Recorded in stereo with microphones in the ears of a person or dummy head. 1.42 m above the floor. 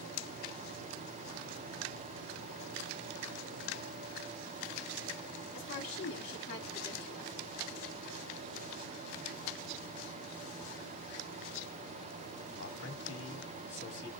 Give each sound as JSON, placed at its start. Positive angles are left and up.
{"t": 5.5, "sound": "a woman speaking", "side_deg": 55, "distance_m": 2.5}
{"t": 12.5, "sound": "a man speaking", "side_deg": 60, "distance_m": 2.5}